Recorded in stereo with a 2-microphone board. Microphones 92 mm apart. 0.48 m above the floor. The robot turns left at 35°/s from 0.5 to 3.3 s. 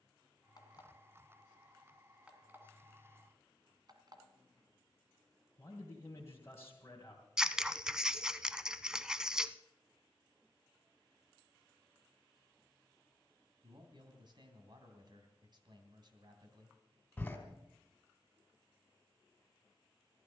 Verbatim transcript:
Why did the image thus spread out? You won't be able to stay in the water with her, explained Mercer rapidly.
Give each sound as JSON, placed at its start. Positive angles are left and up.
{"t": 0.6, "sound": "an alarm clock", "side_deg": 45, "distance_m": 2.0}
{"t": 5.6, "sound": "a man speaking", "side_deg": 30, "distance_m": 3.0}
{"t": 7.4, "sound": "scissors", "side_deg": -10, "distance_m": 0.6}
{"t": 13.6, "sound": "a man speaking", "side_deg": -50, "distance_m": 3.0}
{"t": 17.2, "sound": "a door slam", "side_deg": 15, "distance_m": 3.0}